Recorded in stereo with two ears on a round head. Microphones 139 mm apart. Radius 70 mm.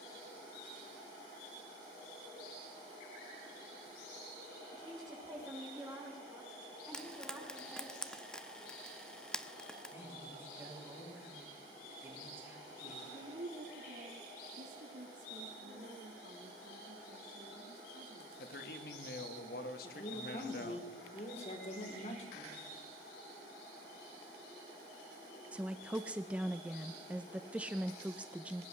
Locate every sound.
4.7 s a woman speaking: 25° right (ahead or behind), 6.5 m; by 7.9 s 5° right (ahead or behind), 7 m
6.9 s frying: 5° left (ahead or behind), 0.7 m
9.9 s a man speaking: 15° right (ahead or behind), 5.5 m
13.1 s a woman speaking: 55° right (ahead or behind), 2 m
18.4 s a man speaking: 65° left (ahead or behind), 1.8 m
19.8 s a woman speaking: 40° left (ahead or behind), 4 m
25.5 s a woman speaking: 10° right (ahead or behind), 0.6 m